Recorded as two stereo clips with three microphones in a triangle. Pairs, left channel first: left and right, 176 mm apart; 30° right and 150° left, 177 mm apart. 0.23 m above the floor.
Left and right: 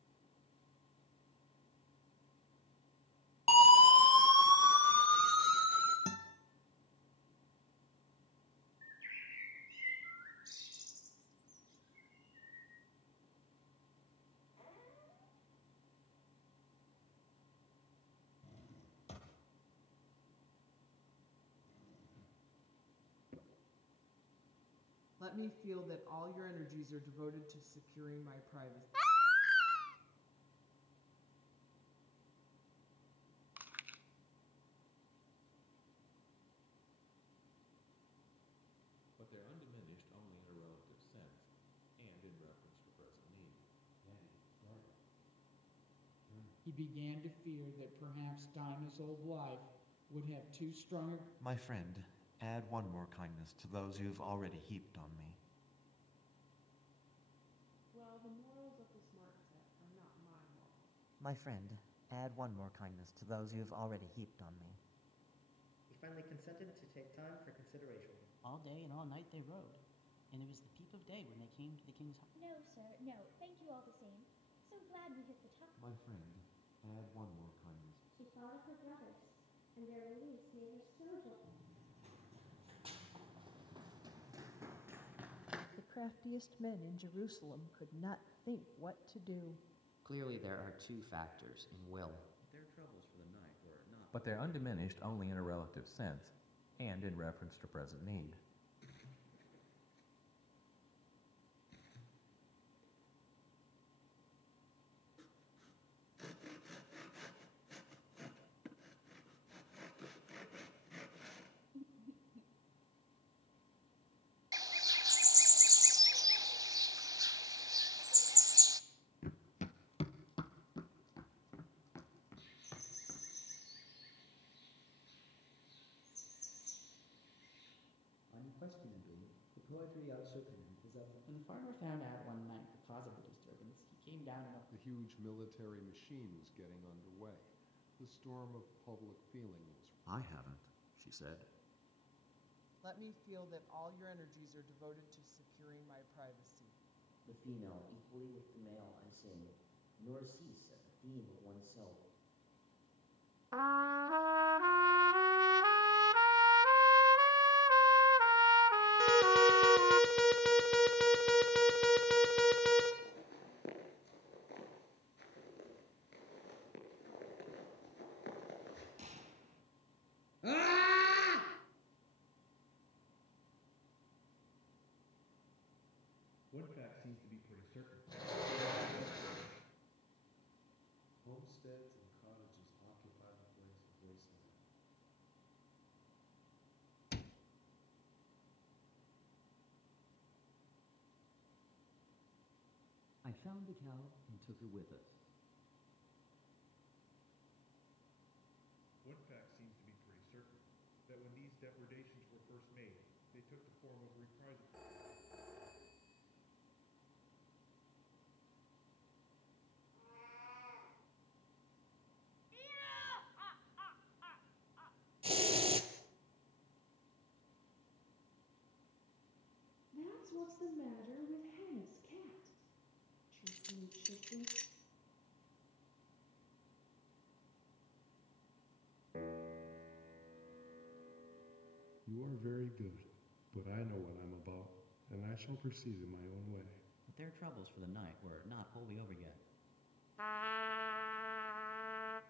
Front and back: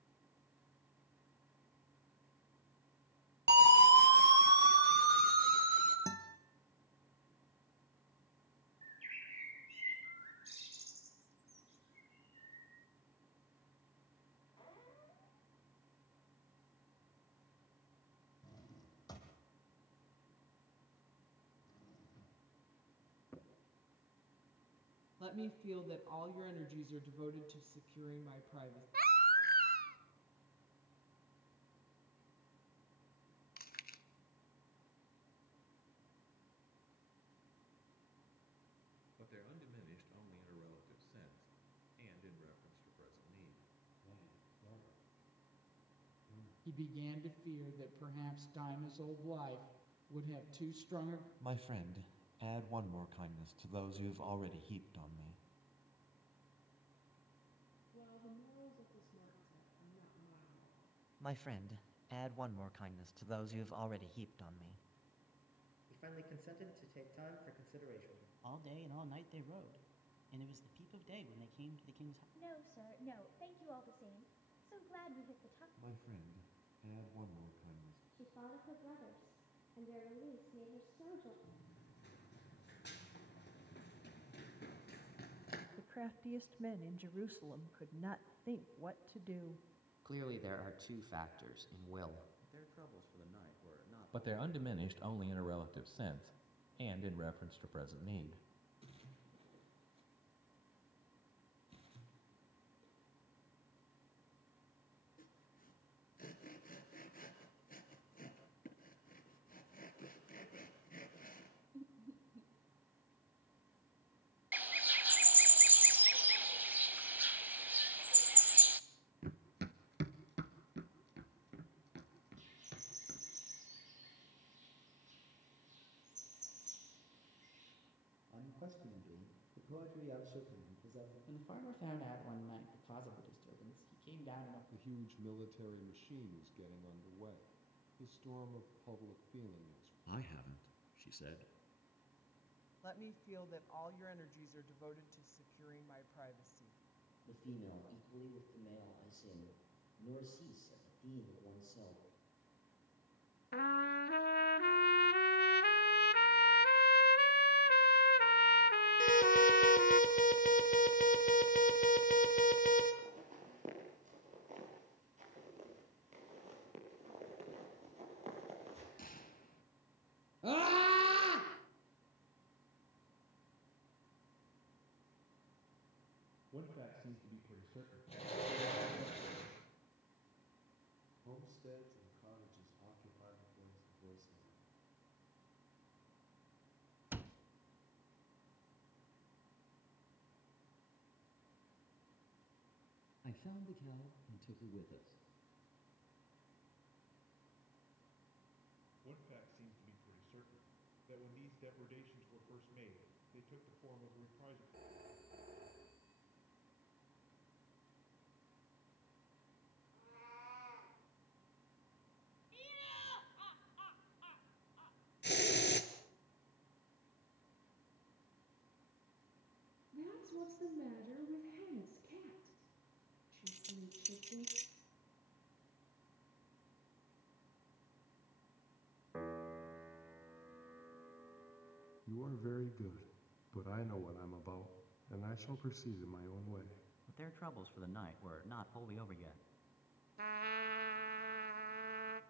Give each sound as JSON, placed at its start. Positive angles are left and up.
{"t": 3.5, "sound": "a siren", "azimuth_deg": 145, "distance_m": 5.0}
{"t": 6.1, "sound": "a guitar", "azimuth_deg": 40, "distance_m": 2.0}
{"t": 8.8, "sound": "a bird", "azimuth_deg": -160, "distance_m": 7.5}
{"t": 14.6, "sound": "a squeak", "azimuth_deg": 30, "distance_m": 2.5}
{"t": 18.4, "sound": "a drawer", "azimuth_deg": 40, "distance_m": 5.0}
{"t": 23.3, "sound": "a crack", "azimuth_deg": -105, "distance_m": 3.0}
{"t": 25.2, "sound": "a woman speaking", "azimuth_deg": -160, "distance_m": 2.5}
{"t": 28.9, "sound": "a baby crying", "azimuth_deg": 180, "distance_m": 0.8}
{"t": 33.6, "sound": "chewing", "azimuth_deg": -10, "distance_m": 0.8}
{"t": 39.2, "sound": "a man speaking", "azimuth_deg": 145, "distance_m": 4.5}
{"t": 44.0, "sound": "a man speaking", "azimuth_deg": 30, "distance_m": 7.0}
{"t": 46.6, "sound": "a woman speaking", "azimuth_deg": -145, "distance_m": 4.0}
{"t": 51.4, "sound": "a man speaking", "azimuth_deg": 180, "distance_m": 1.8}
{"t": 57.9, "sound": "a woman speaking", "azimuth_deg": -5, "distance_m": 4.5}
{"t": 61.2, "sound": "a man speaking", "azimuth_deg": -110, "distance_m": 0.9}
{"t": 65.9, "sound": "a man speaking", "azimuth_deg": 120, "distance_m": 4.5}
{"t": 68.4, "sound": "a man speaking", "azimuth_deg": 130, "distance_m": 1.7}
{"t": 72.3, "sound": "a woman speaking", "azimuth_deg": -100, "distance_m": 1.8}
{"t": 75.8, "sound": "a man speaking", "azimuth_deg": 145, "distance_m": 2.5}
{"t": 78.1, "sound": "a woman speaking", "azimuth_deg": 50, "distance_m": 6.5}
{"t": 81.4, "sound": "running footsteps", "azimuth_deg": -40, "distance_m": 4.0}
{"t": 85.8, "sound": "a woman speaking", "azimuth_deg": 85, "distance_m": 1.0}
{"t": 90.0, "sound": "a man speaking", "azimuth_deg": -150, "distance_m": 2.5}
{"t": 92.4, "sound": "a man speaking", "azimuth_deg": 80, "distance_m": 4.0}
{"t": 94.1, "sound": "a man speaking", "azimuth_deg": 140, "distance_m": 1.2}
{"t": 98.8, "sound": "a splash", "azimuth_deg": 95, "distance_m": 4.5}
{"t": 105.2, "sound": "sawing", "azimuth_deg": 0, "distance_m": 3.0}
{"t": 111.7, "sound": "laughter", "azimuth_deg": -135, "distance_m": 4.0}
{"t": 114.5, "sound": "a bird", "azimuth_deg": -140, "distance_m": 0.6}
{"t": 119.2, "sound": "running footsteps", "azimuth_deg": 120, "distance_m": 1.0}
{"t": 122.4, "sound": "a bird", "azimuth_deg": 105, "distance_m": 5.5}
{"t": 128.3, "sound": "a man speaking", "azimuth_deg": 105, "distance_m": 7.5}
{"t": 131.3, "sound": "a man speaking", "azimuth_deg": 30, "distance_m": 6.0}
{"t": 134.7, "sound": "a man speaking", "azimuth_deg": 180, "distance_m": 1.5}
{"t": 140.1, "sound": "a man speaking", "azimuth_deg": -20, "distance_m": 2.0}
{"t": 142.8, "sound": "a woman speaking", "azimuth_deg": -75, "distance_m": 1.4}
{"t": 147.2, "sound": "a man speaking", "azimuth_deg": 10, "distance_m": 9.5}
{"t": 153.5, "sound": "a trumpet", "azimuth_deg": -20, "distance_m": 0.6}
{"t": 159.0, "sound": "an alarm", "azimuth_deg": 5, "distance_m": 3.0}
{"t": 163.0, "sound": "footsteps", "azimuth_deg": 110, "distance_m": 9.0}
{"t": 169.0, "sound": "a gunshot", "azimuth_deg": -50, "distance_m": 2.5}
{"t": 170.4, "sound": "a scream", "azimuth_deg": 95, "distance_m": 4.5}
{"t": 176.5, "sound": "a man speaking", "azimuth_deg": 90, "distance_m": 5.0}
{"t": 178.1, "sound": "a sliding door", "azimuth_deg": 25, "distance_m": 8.0}
{"t": 181.2, "sound": "a man speaking", "azimuth_deg": 105, "distance_m": 8.0}
{"t": 187.1, "sound": "a cupboard door", "azimuth_deg": 75, "distance_m": 0.7}
{"t": 193.2, "sound": "a man speaking", "azimuth_deg": -15, "distance_m": 2.0}
{"t": 199.0, "sound": "a man speaking", "azimuth_deg": 100, "distance_m": 5.5}
{"t": 204.7, "sound": "a phone ringing", "azimuth_deg": 180, "distance_m": 9.5}
{"t": 209.9, "sound": "a cat meowing", "azimuth_deg": 130, "distance_m": 8.5}
{"t": 212.5, "sound": "laughter", "azimuth_deg": 15, "distance_m": 1.7}
{"t": 215.2, "sound": "a hiss", "azimuth_deg": -30, "distance_m": 1.6}
{"t": 219.9, "sound": "a woman speaking", "azimuth_deg": 130, "distance_m": 3.5}
{"t": 223.5, "sound": "keys jangling", "azimuth_deg": 170, "distance_m": 1.0}
{"t": 229.1, "sound": "a piano", "azimuth_deg": -125, "distance_m": 1.4}
{"t": 232.1, "sound": "a man speaking", "azimuth_deg": -100, "distance_m": 3.0}
{"t": 237.1, "sound": "a man speaking", "azimuth_deg": -105, "distance_m": 2.5}
{"t": 240.2, "sound": "a trumpet", "azimuth_deg": 170, "distance_m": 0.9}